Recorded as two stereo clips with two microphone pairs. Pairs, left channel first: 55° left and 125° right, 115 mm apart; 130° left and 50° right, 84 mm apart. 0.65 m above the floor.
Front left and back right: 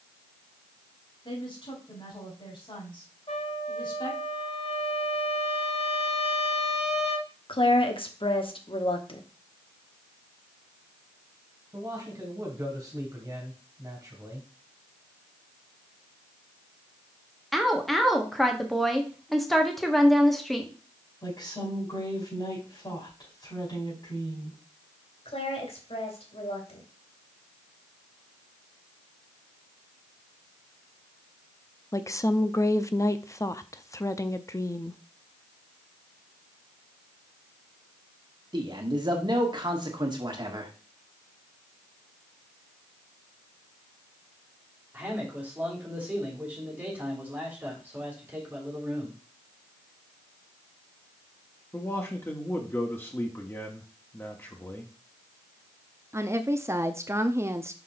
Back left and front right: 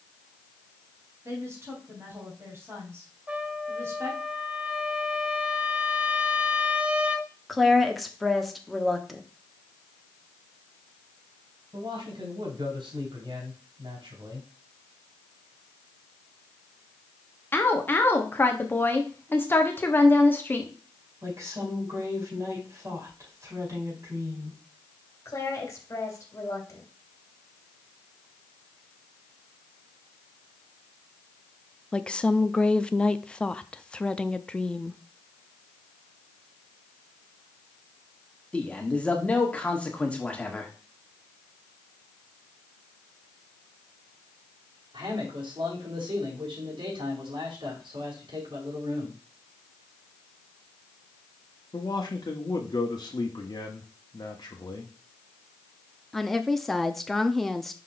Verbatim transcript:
They mistook the mettle of their sons. The respect Clara expressed reluctant. The Washington would go to sleep again, naturally. Ow, ow, cried the boy, and started to run down the street. Like some grave night thought threading a dream. Clara expressed reluctant. Like some grave night thought threading a dream. The end is of no consequence whatever. A hammock was slung from the ceiling, which in the daytime was lashed up so as to take but little room. The Washington would go to sleep again, naturally. On every side, strong hands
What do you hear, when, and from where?
1.2 s a woman speaking: 10° left, 4 m
3.3 s a trumpet: 25° left, 0.9 m
7.5 s a woman speaking: 45° left, 1.2 m
11.7 s a man speaking: 65° right, 3 m
17.5 s a woman speaking: 145° left, 1.2 m
21.2 s a woman speaking: straight ahead, 4.5 m
25.2 s a woman speaking: 80° left, 2.5 m
31.9 s a woman speaking: 70° left, 0.5 m
38.5 s a man speaking: 160° right, 1.5 m
44.9 s a man speaking: 50° right, 3.5 m
51.7 s a man speaking: 120° left, 1.2 m
56.1 s a woman speaking: 145° right, 0.6 m